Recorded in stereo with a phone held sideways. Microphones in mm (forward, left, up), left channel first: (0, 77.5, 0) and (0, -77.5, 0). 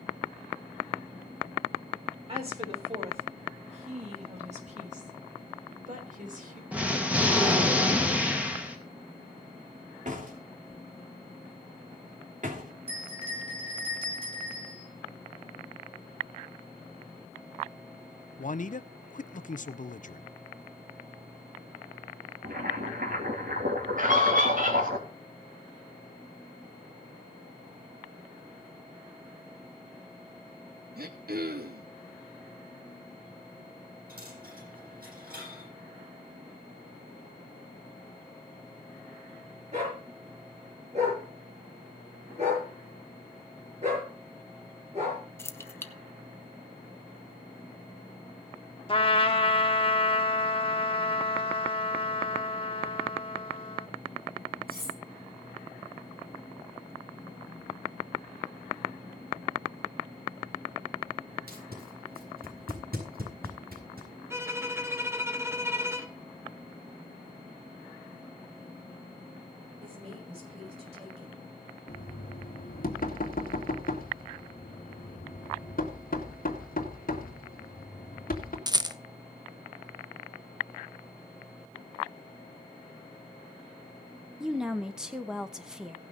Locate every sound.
2.3 s a woman speaking: 40° right (ahead or behind), 6 m; by 6.6 s 60° right (ahead or behind), 5 m
6.7 s an explosion: 10° right (ahead or behind), 2.0 m
10.1 s a door slam: 55° right (ahead or behind), 3 m
12.9 s a bell: 35° right (ahead or behind), 7.5 m
18.4 s a man speaking: 55° left (ahead or behind), 0.6 m
22.4 s boiling: 80° right, 3 m
24.0 s a scream: 60° right (ahead or behind), 1.4 m
31.0 s throat clearing: 80° right, 1.1 m
34.1 s a dropped coin: 70° right (ahead or behind), 10 m
39.7 s a dog barking: 50° right (ahead or behind), 7 m
45.4 s keys jangling: 15° left (ahead or behind), 0.9 m
48.9 s a trumpet: 35° left (ahead or behind), 1.4 m
54.7 s cutlery clinking: 75° right (ahead or behind), 7.5 m
61.5 s tape being pulled: 80° right, 6 m
64.3 s a violin: 15° right (ahead or behind), 1.1 m
69.8 s a woman speaking: 40° right (ahead or behind), 7.5 m
71.9 s knocking: 65° left (ahead or behind), 1.9 m
78.7 s a rattle: 25° right (ahead or behind), 0.6 m
84.4 s a woman speaking: 5° right (ahead or behind), 1.3 m